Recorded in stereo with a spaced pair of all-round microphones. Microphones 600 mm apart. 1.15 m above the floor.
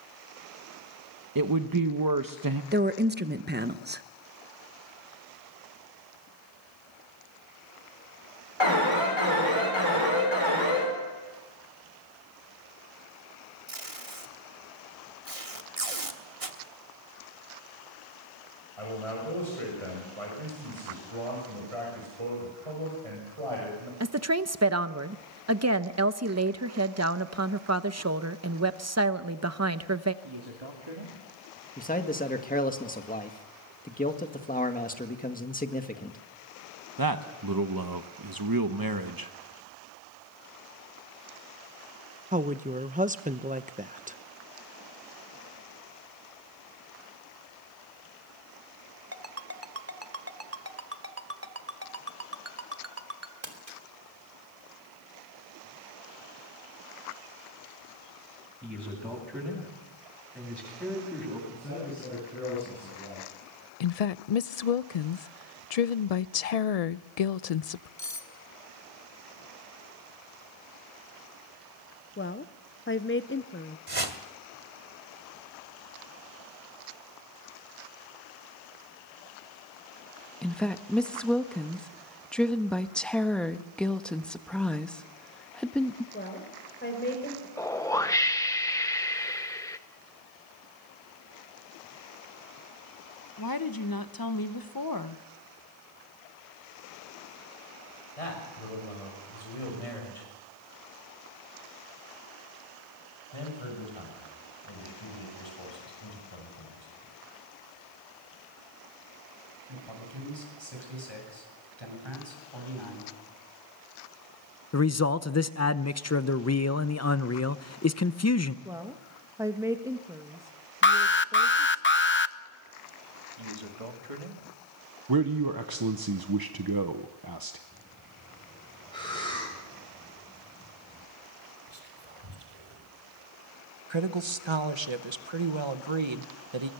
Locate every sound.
1.4 s a woman speaking: 35° right (ahead or behind), 0.8 m
2.7 s a woman speaking: 15° right (ahead or behind), 1.0 m
8.6 s an alarm: 50° left (ahead or behind), 6 m
13.7 s tape being pulled: 65° right (ahead or behind), 1.4 m
18.8 s a man speaking: 60° right (ahead or behind), 6 m
24.0 s a woman speaking: 25° right (ahead or behind), 0.8 m
30.2 s a man speaking: 50° right (ahead or behind), 3 m
31.8 s a man speaking: 15° left (ahead or behind), 1.7 m
37.0 s a man speaking: 35° right (ahead or behind), 1.0 m
42.3 s a woman speaking: 15° right (ahead or behind), 0.8 m
49.1 s a ringtone: 25° right (ahead or behind), 1.6 m
53.4 s crumpling: 70° right (ahead or behind), 3 m
58.6 s a man speaking: 5° right (ahead or behind), 9 m
61.5 s a man speaking: 25° left (ahead or behind), 10 m
63.8 s a woman speaking: 80° left, 0.6 m
68.0 s cutlery clinking: 20° left (ahead or behind), 1.5 m
72.2 s a woman speaking: 20° left (ahead or behind), 0.6 m
73.9 s a whoosh: 60° right (ahead or behind), 1.6 m
80.4 s a woman speaking: centre (ahead or behind), 1.0 m
86.1 s a woman speaking: 15° left (ahead or behind), 5.5 m
87.6 s a whoosh: 5° left (ahead or behind), 0.9 m
93.4 s a woman speaking: 35° left (ahead or behind), 1.1 m
98.2 s a man speaking: 80° left, 7.5 m
103.3 s a man speaking: 50° left (ahead or behind), 6.5 m
109.7 s a man speaking: 45° right (ahead or behind), 7.5 m
114.7 s a man speaking: 25° left (ahead or behind), 0.7 m
118.7 s a woman speaking: 5° right (ahead or behind), 1.5 m
120.8 s an alarm: 20° left (ahead or behind), 0.5 m
123.4 s a man speaking: 65° right (ahead or behind), 2.5 m
125.1 s a man speaking: 35° right (ahead or behind), 0.8 m
127.7 s breathing: 10° left (ahead or behind), 6.5 m
131.7 s whispering: 85° right, 3.5 m
133.9 s a woman speaking: 50° right (ahead or behind), 1.0 m